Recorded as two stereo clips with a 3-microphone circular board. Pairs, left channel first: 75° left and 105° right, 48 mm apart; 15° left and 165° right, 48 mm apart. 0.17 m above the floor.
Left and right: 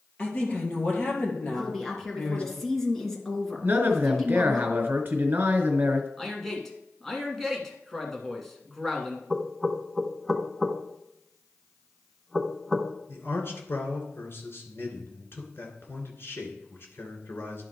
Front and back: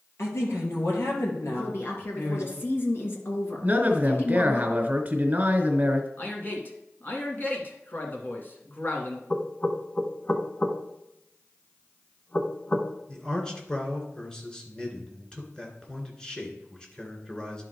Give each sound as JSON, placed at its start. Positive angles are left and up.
{"t": 0.2, "sound": "a woman speaking", "azimuth_deg": 15, "distance_m": 3.5}
{"t": 1.5, "sound": "a woman speaking", "azimuth_deg": -10, "distance_m": 2.5}
{"t": 3.6, "sound": "a man speaking", "azimuth_deg": -125, "distance_m": 1.3}
{"t": 6.2, "sound": "a man speaking", "azimuth_deg": -10, "distance_m": 2.0}
{"t": 9.3, "sound": "knocking", "azimuth_deg": -20, "distance_m": 0.9}
{"t": 13.1, "sound": "a man speaking", "azimuth_deg": 85, "distance_m": 2.5}